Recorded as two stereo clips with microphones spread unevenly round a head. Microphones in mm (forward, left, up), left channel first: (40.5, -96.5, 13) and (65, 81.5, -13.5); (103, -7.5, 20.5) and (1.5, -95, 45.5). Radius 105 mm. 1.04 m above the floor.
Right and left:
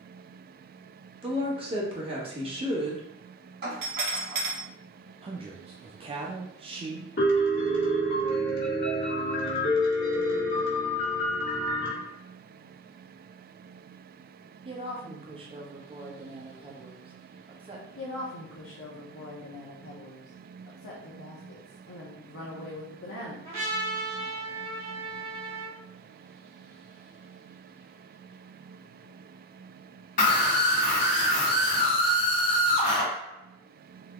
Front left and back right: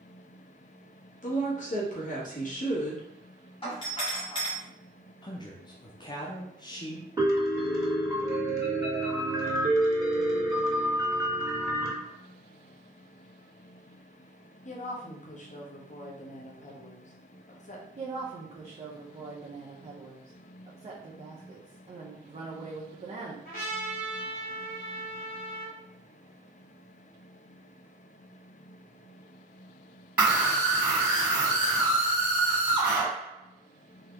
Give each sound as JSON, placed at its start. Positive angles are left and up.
{"t": 1.2, "sound": "a woman speaking", "azimuth_deg": 25, "distance_m": 1.8}
{"t": 3.6, "sound": "a doorbell", "azimuth_deg": 80, "distance_m": 1.8}
{"t": 5.2, "sound": "a man speaking", "azimuth_deg": 55, "distance_m": 0.5}
{"t": 7.2, "sound": "a piano", "azimuth_deg": -70, "distance_m": 2.0}
{"t": 14.7, "sound": "a woman speaking", "azimuth_deg": 25, "distance_m": 1.1}
{"t": 18.0, "sound": "a woman speaking", "azimuth_deg": -95, "distance_m": 0.9}
{"t": 23.4, "sound": "a trumpet", "azimuth_deg": 25, "distance_m": 2.0}
{"t": 30.2, "sound": "a scream", "azimuth_deg": -55, "distance_m": 2.5}